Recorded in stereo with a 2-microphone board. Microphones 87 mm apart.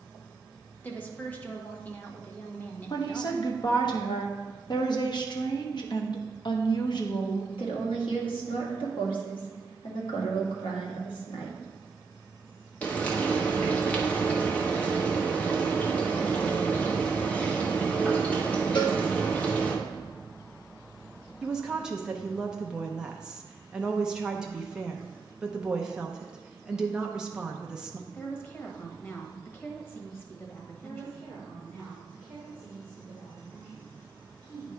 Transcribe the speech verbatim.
It was first you're walking out with a young man When named he said Don. goodbye to her, there was a strange and unusual... I could only hear the snort of the horses and the guttural cry of the snipe. He was conscious that he loved the boy less, and always tried to be fair, but the boy felt it, and did not respond with a smile. There was Carol on it now, a care that seemed to speak of apprehension. There was Carol on it now, a care that seemed to speak of apprehension. He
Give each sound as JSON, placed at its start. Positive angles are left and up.
{"t": 0.8, "sound": "a woman speaking", "side_deg": 15, "distance_m": 1.0}
{"t": 2.9, "sound": "a woman speaking", "side_deg": 55, "distance_m": 0.9}
{"t": 7.5, "sound": "a woman speaking", "side_deg": 75, "distance_m": 1.6}
{"t": 12.8, "sound": "frying", "side_deg": 15, "distance_m": 1.1}
{"t": 18.8, "sound": "a cowbell", "side_deg": 60, "distance_m": 0.9}
{"t": 21.4, "sound": "a woman speaking", "side_deg": -10, "distance_m": 0.6}
{"t": 28.1, "sound": "a woman speaking", "side_deg": 25, "distance_m": 1.3}
{"t": 30.8, "sound": "a woman speaking", "side_deg": 25, "distance_m": 2.5}